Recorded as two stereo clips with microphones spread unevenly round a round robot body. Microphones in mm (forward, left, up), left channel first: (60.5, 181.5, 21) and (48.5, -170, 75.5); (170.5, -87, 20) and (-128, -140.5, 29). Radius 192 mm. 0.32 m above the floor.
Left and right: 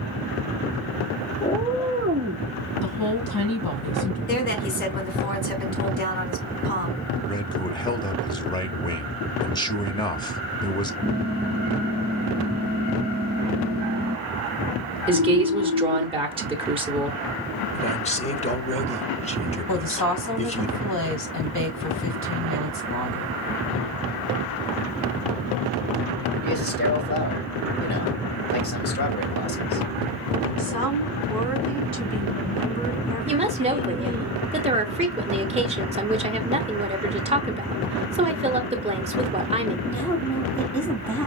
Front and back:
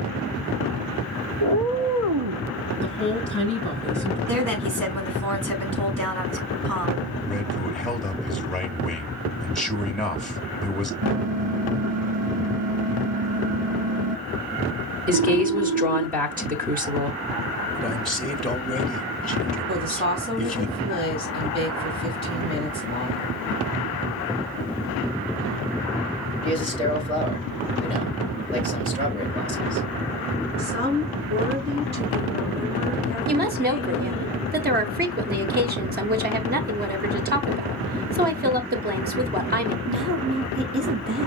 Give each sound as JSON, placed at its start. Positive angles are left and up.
{"t": 1.4, "sound": "a cat meowing", "azimuth_deg": 175, "distance_m": 0.6}
{"t": 2.8, "sound": "a woman speaking", "azimuth_deg": 130, "distance_m": 4.0}
{"t": 4.3, "sound": "a woman speaking", "azimuth_deg": 150, "distance_m": 3.5}
{"t": 7.2, "sound": "a man speaking", "azimuth_deg": 90, "distance_m": 0.9}
{"t": 11.0, "sound": "typing on a keyboard", "azimuth_deg": -160, "distance_m": 1.4}
{"t": 15.1, "sound": "a woman speaking", "azimuth_deg": -165, "distance_m": 1.3}
{"t": 17.7, "sound": "a man speaking", "azimuth_deg": 95, "distance_m": 0.9}
{"t": 19.7, "sound": "a woman speaking", "azimuth_deg": 130, "distance_m": 2.5}
{"t": 26.4, "sound": "a man speaking", "azimuth_deg": 130, "distance_m": 2.0}
{"t": 30.6, "sound": "a woman speaking", "azimuth_deg": 125, "distance_m": 3.5}
{"t": 33.3, "sound": "a woman speaking", "azimuth_deg": -160, "distance_m": 1.2}
{"t": 39.9, "sound": "a woman speaking", "azimuth_deg": 165, "distance_m": 1.9}